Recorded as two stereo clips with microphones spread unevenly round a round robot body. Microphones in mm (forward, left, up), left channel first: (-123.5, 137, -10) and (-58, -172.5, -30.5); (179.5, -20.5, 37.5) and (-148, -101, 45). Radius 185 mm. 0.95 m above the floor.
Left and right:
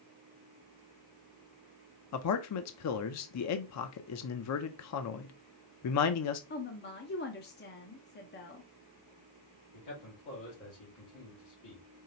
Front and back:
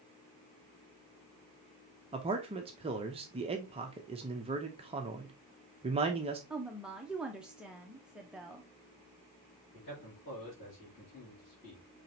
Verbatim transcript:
Apart from its pillars, the egg pocket is an inverted conoid, reminding us... Oh, Mamma, you understand, said Belle. We kept them closed as he continued to speak.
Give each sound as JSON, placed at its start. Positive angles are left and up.
{"t": 2.1, "sound": "a man speaking", "azimuth_deg": 125, "distance_m": 0.5}
{"t": 6.5, "sound": "a woman speaking", "azimuth_deg": 105, "distance_m": 0.7}
{"t": 9.7, "sound": "a man speaking", "azimuth_deg": 75, "distance_m": 2.5}